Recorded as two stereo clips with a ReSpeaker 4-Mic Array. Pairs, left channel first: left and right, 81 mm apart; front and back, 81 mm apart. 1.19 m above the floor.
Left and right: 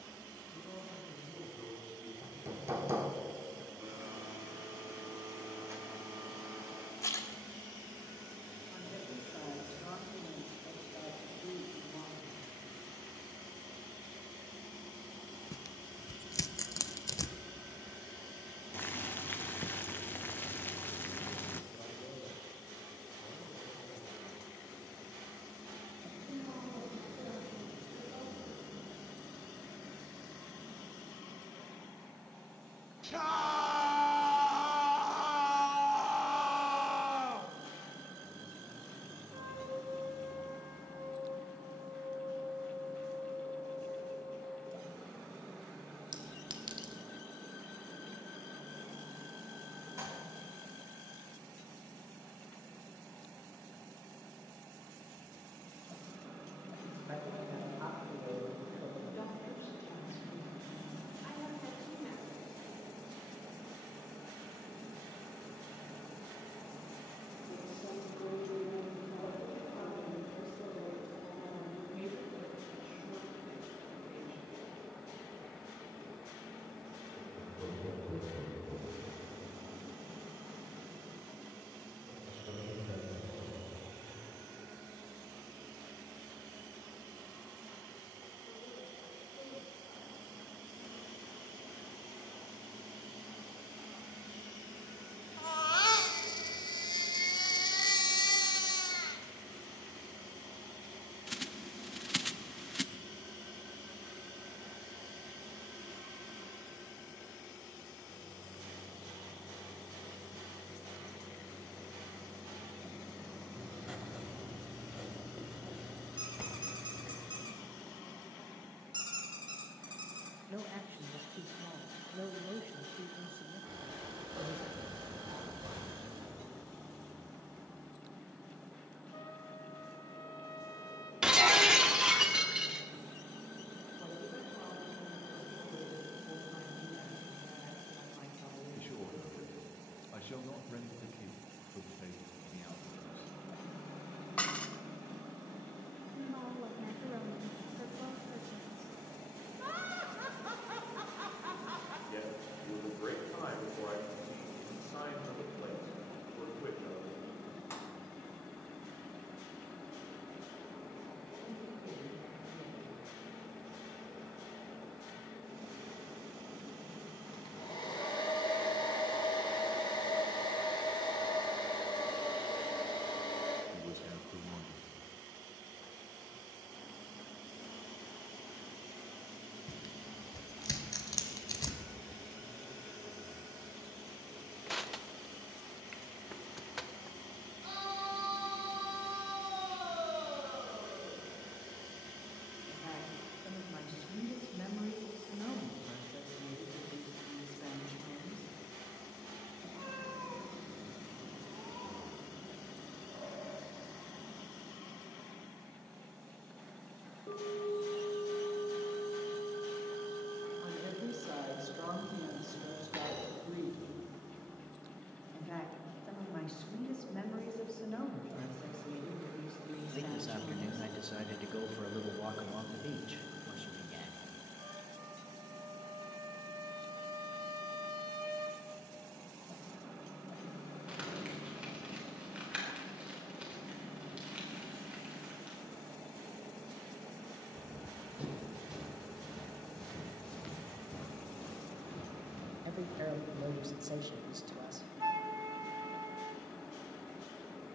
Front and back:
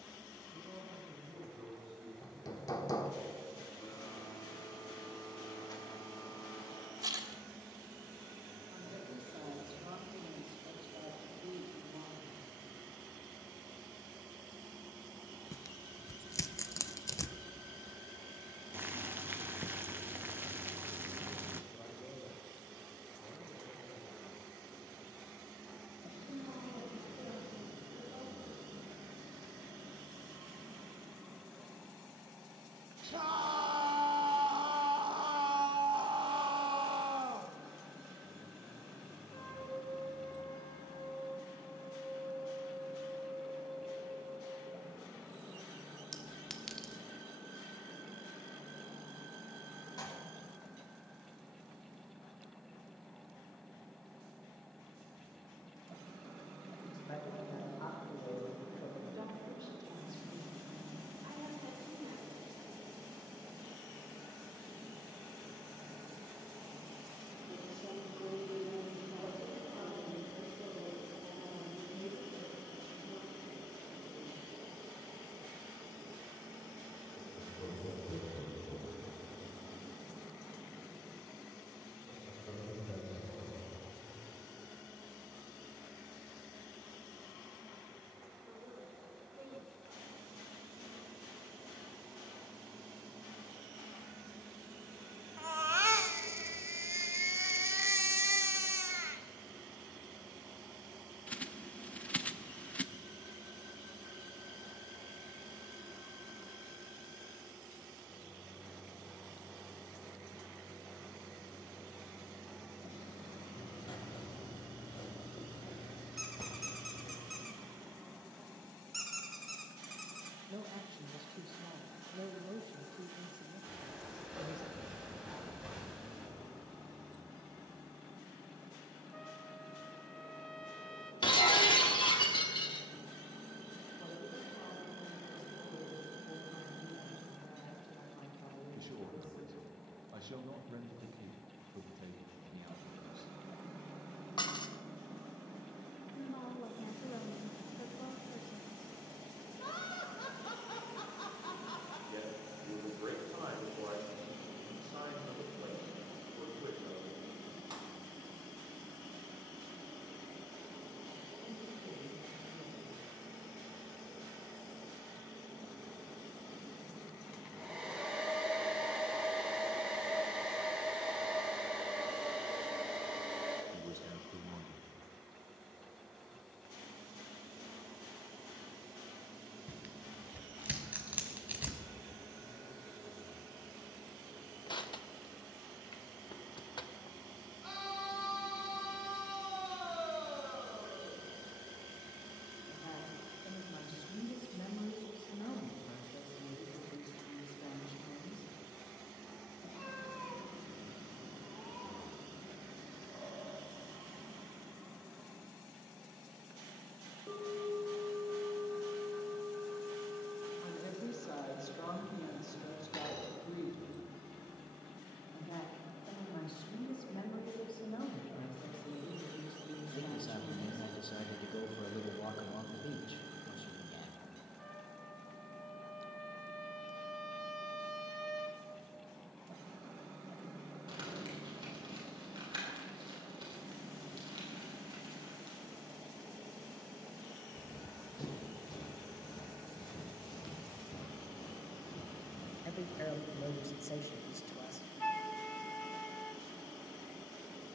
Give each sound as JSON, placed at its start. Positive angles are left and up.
{"t": 0.5, "sound": "a man speaking", "azimuth_deg": 140, "distance_m": 5.5}
{"t": 2.2, "sound": "hammering", "azimuth_deg": -35, "distance_m": 1.3}
{"t": 3.8, "sound": "a blender", "azimuth_deg": -35, "distance_m": 2.5}
{"t": 7.0, "sound": "a splash", "azimuth_deg": 140, "distance_m": 1.3}
{"t": 8.7, "sound": "a woman speaking", "azimuth_deg": 160, "distance_m": 2.5}
{"t": 15.5, "sound": "tearing paper", "azimuth_deg": 45, "distance_m": 0.5}
{"t": 18.7, "sound": "boiling", "azimuth_deg": 135, "distance_m": 0.8}
{"t": 21.7, "sound": "a man speaking", "azimuth_deg": 65, "distance_m": 1.3}
{"t": 26.3, "sound": "a woman speaking", "azimuth_deg": -140, "distance_m": 7.0}
{"t": 33.0, "sound": "a scream", "azimuth_deg": -175, "distance_m": 1.3}
{"t": 39.3, "sound": "a trumpet", "azimuth_deg": -45, "distance_m": 5.0}
{"t": 46.1, "sound": "a clink", "azimuth_deg": -85, "distance_m": 1.3}
{"t": 50.0, "sound": "a pop", "azimuth_deg": -40, "distance_m": 5.0}
{"t": 56.9, "sound": "a man speaking", "azimuth_deg": -30, "distance_m": 4.0}
{"t": 59.0, "sound": "a woman speaking", "azimuth_deg": 145, "distance_m": 4.5}
{"t": 61.2, "sound": "a woman speaking", "azimuth_deg": 175, "distance_m": 5.0}
{"t": 67.5, "sound": "a woman speaking", "azimuth_deg": 90, "distance_m": 3.0}
{"t": 69.2, "sound": "a woman speaking", "azimuth_deg": 115, "distance_m": 5.5}
{"t": 71.9, "sound": "a woman speaking", "azimuth_deg": -10, "distance_m": 5.5}
{"t": 77.1, "sound": "laughter", "azimuth_deg": 5, "distance_m": 3.5}
{"t": 82.0, "sound": "laughter", "azimuth_deg": -75, "distance_m": 7.0}
{"t": 88.4, "sound": "a woman speaking", "azimuth_deg": 120, "distance_m": 3.5}
{"t": 95.4, "sound": "a baby crying", "azimuth_deg": 120, "distance_m": 0.9}
{"t": 101.3, "sound": "a bird", "azimuth_deg": 0, "distance_m": 0.6}
{"t": 108.1, "sound": "a microwave", "azimuth_deg": 55, "distance_m": 3.5}
{"t": 113.6, "sound": "writing", "azimuth_deg": -10, "distance_m": 2.0}
{"t": 116.2, "sound": "a squeak", "azimuth_deg": -95, "distance_m": 2.0}
{"t": 120.5, "sound": "a man speaking", "azimuth_deg": -155, "distance_m": 0.9}
{"t": 123.7, "sound": "breathing", "azimuth_deg": -105, "distance_m": 4.0}
{"t": 129.1, "sound": "a trumpet", "azimuth_deg": 80, "distance_m": 1.8}
{"t": 131.2, "sound": "breaking glass", "azimuth_deg": -10, "distance_m": 1.6}
{"t": 134.0, "sound": "a woman speaking", "azimuth_deg": 25, "distance_m": 4.0}
{"t": 138.7, "sound": "a man speaking", "azimuth_deg": 155, "distance_m": 1.4}
{"t": 144.4, "sound": "dishes clattering", "azimuth_deg": 15, "distance_m": 0.9}
{"t": 146.2, "sound": "a woman speaking", "azimuth_deg": -35, "distance_m": 1.2}
{"t": 149.6, "sound": "laughter", "azimuth_deg": -25, "distance_m": 2.0}
{"t": 152.1, "sound": "a man speaking", "azimuth_deg": 145, "distance_m": 3.0}
{"t": 157.7, "sound": "a pop", "azimuth_deg": 150, "distance_m": 2.0}
{"t": 161.4, "sound": "a woman speaking", "azimuth_deg": -135, "distance_m": 4.5}
{"t": 167.3, "sound": "a hair dryer", "azimuth_deg": 100, "distance_m": 2.5}
{"t": 173.7, "sound": "a man speaking", "azimuth_deg": -140, "distance_m": 0.9}
{"t": 179.7, "sound": "tearing paper", "azimuth_deg": 110, "distance_m": 1.5}
{"t": 184.7, "sound": "crushing", "azimuth_deg": 0, "distance_m": 0.9}
{"t": 187.6, "sound": "a scream", "azimuth_deg": -100, "distance_m": 2.0}
{"t": 192.7, "sound": "a woman speaking", "azimuth_deg": 15, "distance_m": 2.5}
{"t": 199.6, "sound": "a cat meowing", "azimuth_deg": -95, "distance_m": 5.5}
{"t": 203.1, "sound": "a bird", "azimuth_deg": -80, "distance_m": 5.0}
{"t": 207.3, "sound": "a bell", "azimuth_deg": 95, "distance_m": 2.5}
{"t": 210.6, "sound": "a woman speaking", "azimuth_deg": -45, "distance_m": 2.0}
{"t": 212.9, "sound": "a dropped coin", "azimuth_deg": -30, "distance_m": 5.0}
{"t": 215.3, "sound": "a woman speaking", "azimuth_deg": 10, "distance_m": 2.5}
{"t": 219.9, "sound": "a man speaking", "azimuth_deg": -10, "distance_m": 1.4}
{"t": 224.6, "sound": "a trumpet", "azimuth_deg": -90, "distance_m": 6.0}
{"t": 230.9, "sound": "crumpling", "azimuth_deg": -165, "distance_m": 4.0}
{"t": 237.6, "sound": "running footsteps", "azimuth_deg": -35, "distance_m": 2.0}
{"t": 242.7, "sound": "a man speaking", "azimuth_deg": -55, "distance_m": 1.0}
{"t": 245.0, "sound": "a flute", "azimuth_deg": -70, "distance_m": 0.8}